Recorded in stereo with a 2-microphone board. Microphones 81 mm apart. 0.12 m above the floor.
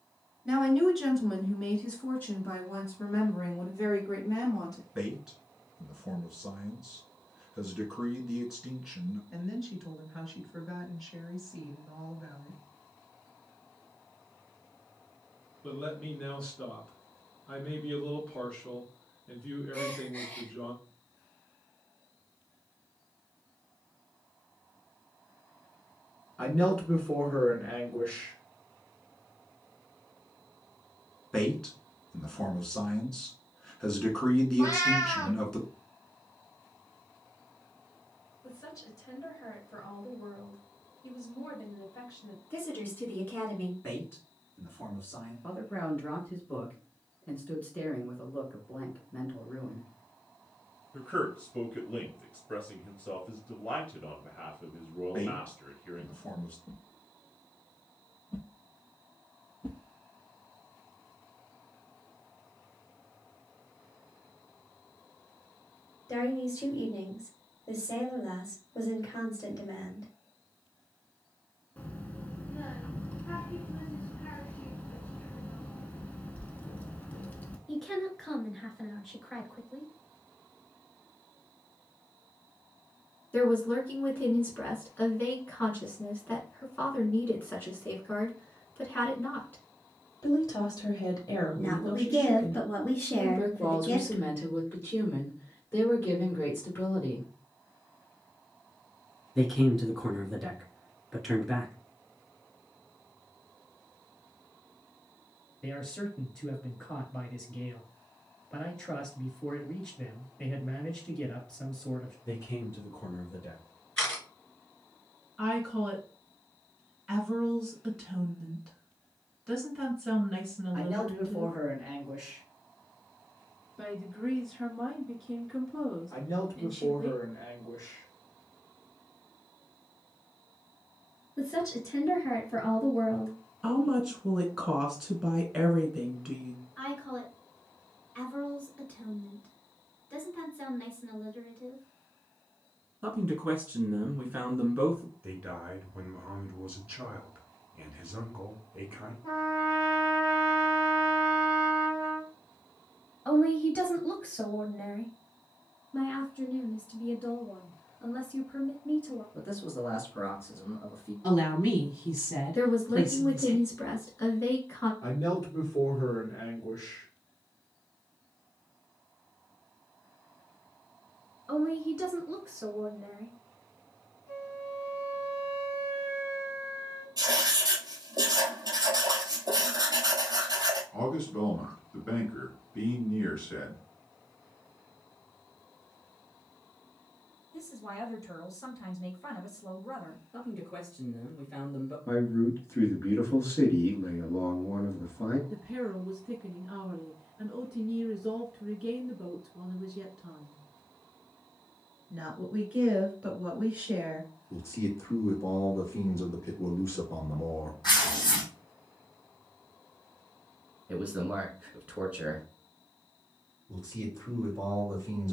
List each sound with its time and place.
0.5 s a woman speaking: 10° right (ahead or behind), 1.4 m; by 4.9 s 55° left (ahead or behind), 1.9 m
5.0 s a man speaking: 5° right (ahead or behind), 1.3 m
9.3 s a woman speaking: centre (ahead or behind), 1.6 m
15.6 s a man speaking: 15° left (ahead or behind), 1.1 m
19.7 s a gasp: 20° left (ahead or behind), 1.0 m
26.4 s a man speaking: 15° left (ahead or behind), 1.4 m
31.3 s a man speaking: 10° left (ahead or behind), 1.1 m
34.6 s a cat meowing: 40° left (ahead or behind), 0.8 m
38.4 s a woman speaking: 50° left (ahead or behind), 2 m
42.5 s a woman speaking: 25° left (ahead or behind), 1.7 m
43.8 s a man speaking: 30° left (ahead or behind), 2.0 m
45.4 s a man speaking: 20° left (ahead or behind), 1.5 m
50.9 s a man speaking: 20° left (ahead or behind), 1.7 m
55.1 s a man speaking: 20° left (ahead or behind), 1.1 m
56.7 s a whoosh: 25° left (ahead or behind), 0.5 m
66.1 s a woman speaking: 50° left (ahead or behind), 2 m
71.8 s a child speaking: 20° left (ahead or behind), 0.6 m
77.7 s a woman speaking: 5° left (ahead or behind), 2 m
83.3 s a woman speaking: 25° left (ahead or behind), 1.2 m
90.2 s a woman speaking: 55° left (ahead or behind), 2 m
91.6 s a woman speaking: 25° left (ahead or behind), 1.5 m
93.2 s a woman speaking: 25° left (ahead or behind), 1.8 m
99.3 s a man speaking: centre (ahead or behind), 1.9 m
105.6 s a man speaking: 10° left (ahead or behind), 1.6 m
112.2 s a man speaking: 35° left (ahead or behind), 1.7 m
114.0 s a camera shutter: 10° left (ahead or behind), 2 m
115.4 s a woman speaking: 5° left (ahead or behind), 1.7 m
120.7 s a man speaking: 10° right (ahead or behind), 1.8 m
123.8 s a woman speaking: 5° left (ahead or behind), 1.9 m
126.1 s a man speaking: 45° left (ahead or behind), 1.5 m
131.4 s a woman speaking: 45° left (ahead or behind), 2.5 m
133.6 s a woman speaking: 5° right (ahead or behind), 1.2 m
136.8 s a woman speaking: 20° left (ahead or behind), 1.9 m
143.0 s a man speaking: 20° right (ahead or behind), 1.1 m
145.2 s a man speaking: 20° right (ahead or behind), 1.1 m
149.2 s a trumpet: 60° left (ahead or behind), 1.1 m
153.2 s a woman speaking: 20° left (ahead or behind), 1.7 m
155.9 s a woman speaking: 20° left (ahead or behind), 1.3 m
159.3 s a man speaking: 30° left (ahead or behind), 1.3 m
161.2 s a woman speaking: 45° left (ahead or behind), 2 m
162.6 s a woman speaking: 35° left (ahead or behind), 1.2 m
165.0 s a man speaking: 45° left (ahead or behind), 1.8 m
171.5 s a woman speaking: 15° right (ahead or behind), 1.1 m
174.3 s a flute: 45° left (ahead or behind), 1.8 m
177.2 s writing: 60° right (ahead or behind), 0.9 m
180.9 s a man speaking: 20° left (ahead or behind), 2.5 m
187.5 s a woman speaking: 50° left (ahead or behind), 1.6 m
190.3 s a man speaking: 15° left (ahead or behind), 1.9 m
192.1 s a man speaking: 35° left (ahead or behind), 1.3 m
195.5 s a woman speaking: 10° right (ahead or behind), 1.6 m
202.1 s a woman speaking: 15° right (ahead or behind), 1.4 m
204.5 s a man speaking: 40° left (ahead or behind), 1.5 m
207.8 s tearing paper: 70° left (ahead or behind), 1.9 m
210.9 s a man speaking: 15° right (ahead or behind), 1.1 m
213.7 s a man speaking: 45° left (ahead or behind), 2 m